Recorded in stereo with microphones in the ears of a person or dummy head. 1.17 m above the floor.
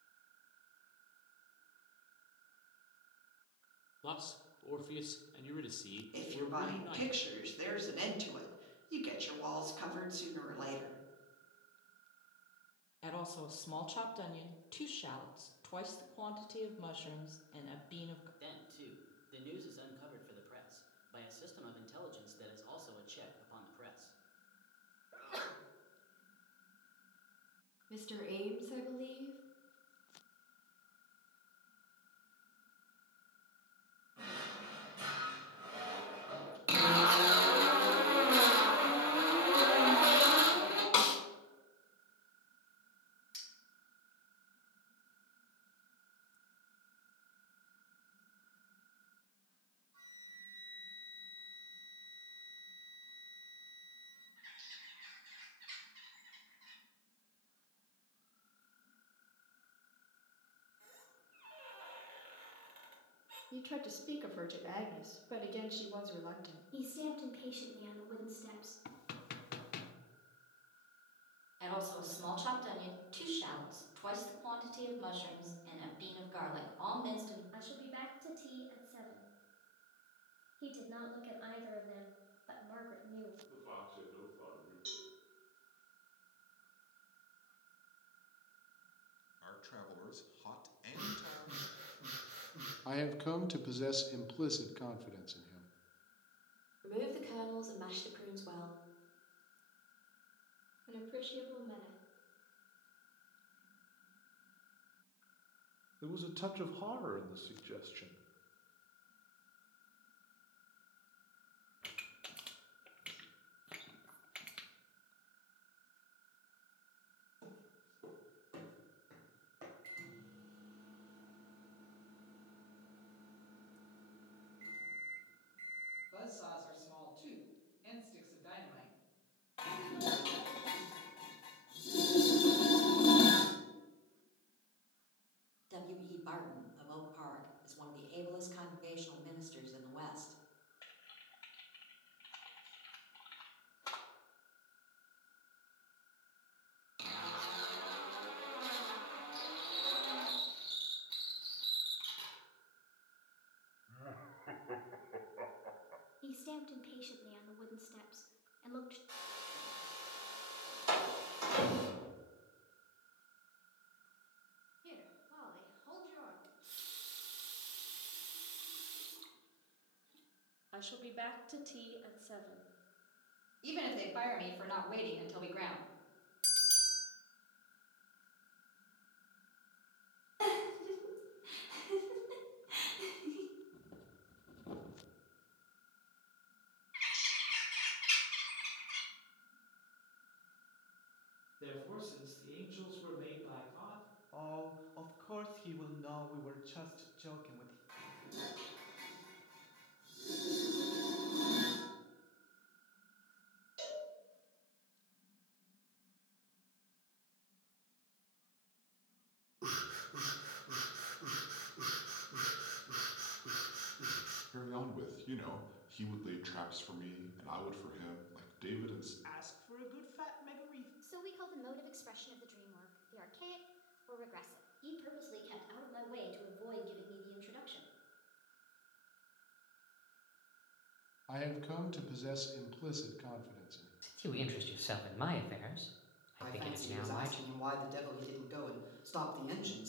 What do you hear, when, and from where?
4.0 s a man speaking: 25° left (ahead or behind), 0.7 m
6.1 s a woman speaking: 75° right (ahead or behind), 1.9 m
13.0 s a woman speaking: 20° left (ahead or behind), 0.6 m
18.4 s a man speaking: 45° right (ahead or behind), 1.0 m
25.1 s a sneeze: 25° right (ahead or behind), 1.0 m
27.9 s a woman speaking: 5° right (ahead or behind), 0.9 m
34.2 s a drawer: 20° right (ahead or behind), 0.8 m
36.7 s a zipper: 10° right (ahead or behind), 1.3 m
40.9 s a snare drum: 25° left (ahead or behind), 1.1 m
43.3 s a clink: 20° right (ahead or behind), 2.5 m
49.9 s a flute: 55° right (ahead or behind), 2.5 m
54.4 s a bird: 75° right (ahead or behind), 1.9 m
60.8 s a squeak: 45° right (ahead or behind), 1.3 m
63.5 s a woman speaking: 20° right (ahead or behind), 1.3 m
66.7 s a woman speaking: 20° right (ahead or behind), 3 m
68.8 s knocking: 45° left (ahead or behind), 0.5 m
71.6 s a woman speaking: 70° right (ahead or behind), 3 m
77.5 s a woman speaking: 65° right (ahead or behind), 0.9 m
83.4 s a man speaking: 60° right (ahead or behind), 2.5 m
84.8 s a cowbell: 60° right (ahead or behind), 3 m
89.4 s a man speaking: 55° left (ahead or behind), 0.8 m
90.9 s breathing: 40° right (ahead or behind), 1.0 m
92.8 s a man speaking: centre (ahead or behind), 0.5 m
96.8 s a woman speaking: 40° right (ahead or behind), 1.0 m
100.9 s a woman speaking: 30° right (ahead or behind), 1.7 m
106.0 s a man speaking: 15° right (ahead or behind), 0.6 m
111.8 s a pop: 5° right (ahead or behind), 0.6 m
117.4 s footsteps: 50° right (ahead or behind), 1.8 m; by 119.7 s 45° right (ahead or behind), 2.5 m
119.8 s a microwave: 80° right, 2.5 m
126.1 s a woman speaking: 85° right, 3 m
129.6 s dishes clattering: 25° left (ahead or behind), 0.7 m
135.7 s a woman speaking: 65° right (ahead or behind), 1.9 m
140.8 s typing on a keyboard: 15° left (ahead or behind), 0.7 m
147.0 s a zipper: 75° right (ahead or behind), 1.4 m
149.3 s cutlery clinking: 25° right (ahead or behind), 1.0 m
153.9 s laughter: 25° right (ahead or behind), 0.8 m
156.2 s a woman speaking: 5° left (ahead or behind), 1.0 m
159.1 s a hair dryer: 50° right (ahead or behind), 2.5 m
160.9 s a door slam: 80° right, 2 m
164.8 s a woman speaking: 45° right (ahead or behind), 2.5 m
166.4 s a running tap: 60° right (ahead or behind), 0.9 m
170.7 s a woman speaking: 30° right (ahead or behind), 0.6 m
173.6 s a woman speaking: 70° right (ahead or behind), 1.8 m
176.4 s a bell: 25° right (ahead or behind), 1.9 m
180.4 s a giggle: 65° right (ahead or behind), 3 m
183.7 s breathing: 25° left (ahead or behind), 0.9 m
186.9 s a bird: 5° right (ahead or behind), 1.7 m
191.6 s a man speaking: 45° right (ahead or behind), 1.7 m
194.3 s a man speaking: 5° left (ahead or behind), 0.6 m
197.9 s dishes clattering: 70° right (ahead or behind), 2.5 m
203.8 s a cowbell: 65° right (ahead or behind), 3 m
209.6 s breathing: 35° right (ahead or behind), 0.6 m
214.5 s a man speaking: 25° right (ahead or behind), 1.1 m
219.2 s a woman speaking: 55° left (ahead or behind), 1.2 m
221.0 s a woman speaking: 10° right (ahead or behind), 0.6 m
224.8 s a woman speaking: 50° right (ahead or behind), 2.0 m
231.3 s a man speaking: centre (ahead or behind), 0.8 m
234.0 s a man speaking: 10° left (ahead or behind), 0.7 m
236.4 s a man speaking: 15° right (ahead or behind), 1.6 m